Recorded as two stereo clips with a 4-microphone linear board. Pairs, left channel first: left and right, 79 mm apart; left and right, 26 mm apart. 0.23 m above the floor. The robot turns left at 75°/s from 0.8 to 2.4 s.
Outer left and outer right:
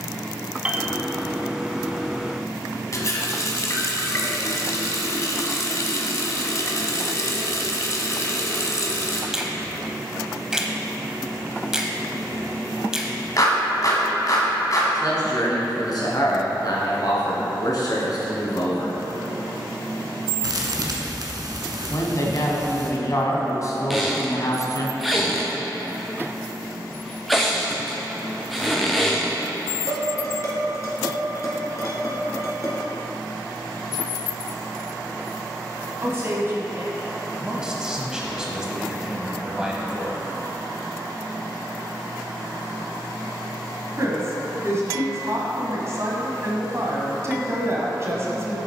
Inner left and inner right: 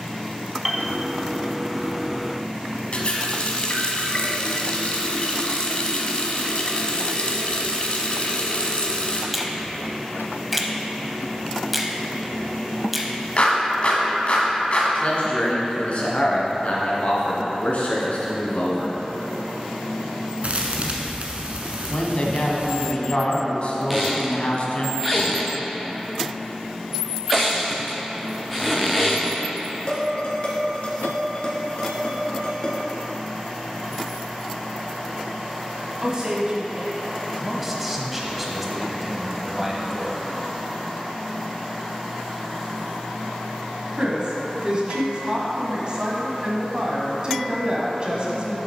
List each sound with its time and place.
0.7 s a piano: 15° right (ahead or behind), 0.9 m; by 1.0 s 25° right (ahead or behind), 0.9 m
2.9 s a running tap: 45° left (ahead or behind), 1.2 m
9.3 s a finger snap: 10° right (ahead or behind), 0.8 m
13.4 s a clap: 50° left (ahead or behind), 1.6 m
14.9 s a man speaking: 55° left (ahead or behind), 2.5 m
20.4 s a thud: 55° right (ahead or behind), 1.3 m
21.9 s a man speaking: 45° left (ahead or behind), 1.4 m
23.9 s a squeak: centre (ahead or behind), 1.4 m
29.9 s dishes clattering: 40° left (ahead or behind), 2 m
36.0 s a woman speaking: 35° right (ahead or behind), 1.2 m
37.3 s a man speaking: 10° right (ahead or behind), 1.0 m
44.0 s a woman speaking: 40° right (ahead or behind), 1.6 m